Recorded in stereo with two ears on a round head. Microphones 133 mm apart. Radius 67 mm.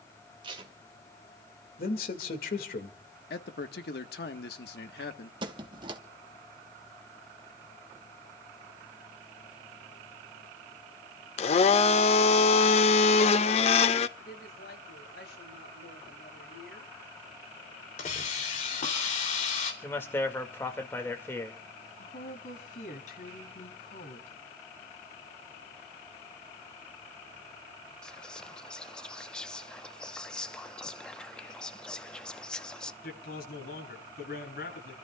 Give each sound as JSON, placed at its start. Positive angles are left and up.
{"t": 0.4, "sound": "tape being pulled", "side_deg": -35, "distance_m": 1.4}
{"t": 1.8, "sound": "a man speaking", "side_deg": 65, "distance_m": 2.0}
{"t": 3.3, "sound": "a man speaking", "side_deg": 75, "distance_m": 1.5}
{"t": 5.4, "sound": "a squeak", "side_deg": -30, "distance_m": 1.1}
{"t": 11.4, "sound": "a blender", "side_deg": 45, "distance_m": 0.7}
{"t": 14.2, "sound": "a woman speaking", "side_deg": 75, "distance_m": 8.0}
{"t": 18.0, "sound": "a hiss", "side_deg": 50, "distance_m": 3.0}
{"t": 19.8, "sound": "a man speaking", "side_deg": 15, "distance_m": 2.0}
{"t": 22.0, "sound": "a woman speaking", "side_deg": 55, "distance_m": 3.5}
{"t": 28.0, "sound": "whispering", "side_deg": 5, "distance_m": 0.7}
{"t": 33.0, "sound": "a man speaking", "side_deg": 70, "distance_m": 8.0}